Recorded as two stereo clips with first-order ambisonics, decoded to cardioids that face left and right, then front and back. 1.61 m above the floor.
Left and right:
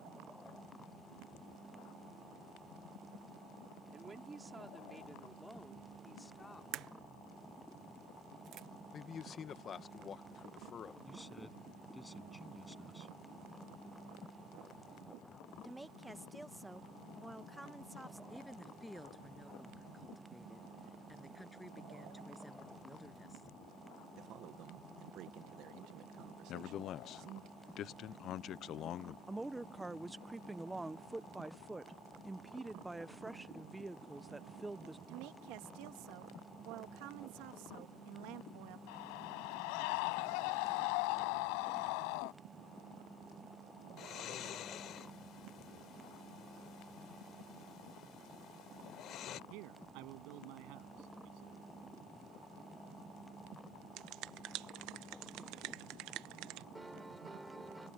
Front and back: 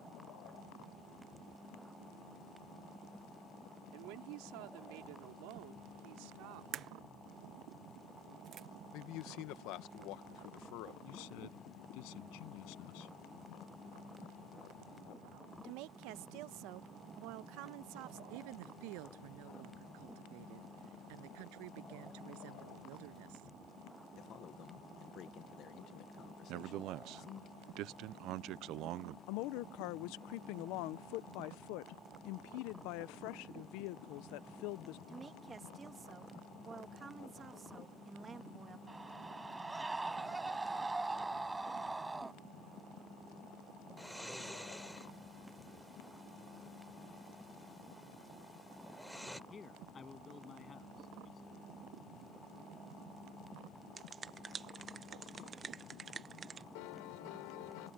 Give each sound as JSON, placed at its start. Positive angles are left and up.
{"t": 3.9, "sound": "a woman speaking", "azimuth_deg": -160}
{"t": 6.7, "sound": "a crack", "azimuth_deg": -130}
{"t": 8.9, "sound": "a man speaking", "azimuth_deg": 25}
{"t": 11.0, "sound": "a man speaking", "azimuth_deg": 5}
{"t": 15.6, "sound": "a woman speaking", "azimuth_deg": -175}
{"t": 18.3, "sound": "a woman speaking", "azimuth_deg": 180}
{"t": 24.2, "sound": "a man speaking", "azimuth_deg": -50}
{"t": 26.5, "sound": "a man speaking", "azimuth_deg": 140}
{"t": 29.3, "sound": "a woman speaking", "azimuth_deg": -10}
{"t": 35.1, "sound": "a woman speaking", "azimuth_deg": -105}
{"t": 38.9, "sound": "a scream", "azimuth_deg": 95}
{"t": 44.0, "sound": "snoring", "azimuth_deg": 85}
{"t": 49.5, "sound": "a man speaking", "azimuth_deg": -70}
{"t": 54.0, "sound": "a finger snap", "azimuth_deg": -110}
{"t": 56.8, "sound": "a piano", "azimuth_deg": -10}